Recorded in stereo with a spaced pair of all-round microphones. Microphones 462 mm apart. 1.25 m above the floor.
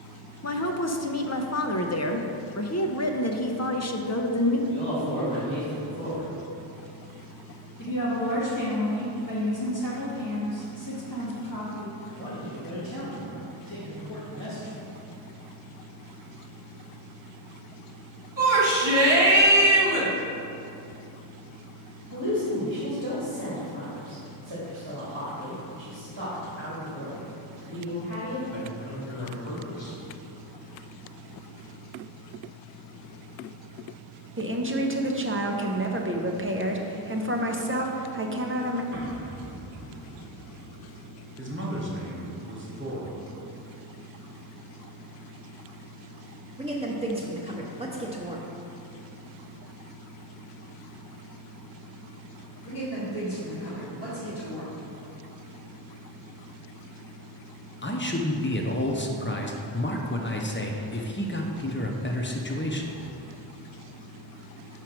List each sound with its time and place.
0.4 s a woman speaking: 35° left (ahead or behind), 0.5 m
4.7 s a man speaking: 20° left (ahead or behind), 1.7 m
7.8 s a woman speaking: 40° left (ahead or behind), 1.7 m
12.1 s a man speaking: 25° left (ahead or behind), 1.7 m
18.4 s a shout: 60° right (ahead or behind), 1.8 m
22.1 s a woman speaking: 55° right (ahead or behind), 1.8 m
28.5 s a man speaking: 65° left (ahead or behind), 1.7 m
34.4 s a woman speaking: 25° right (ahead or behind), 0.7 m
38.9 s an explosion: 25° right (ahead or behind), 1.2 m
41.4 s a man speaking: 25° right (ahead or behind), 1.1 m
46.6 s a woman speaking: 15° right (ahead or behind), 0.6 m
52.6 s a woman speaking: 55° left (ahead or behind), 1.8 m
57.8 s a man speaking: 25° left (ahead or behind), 0.5 m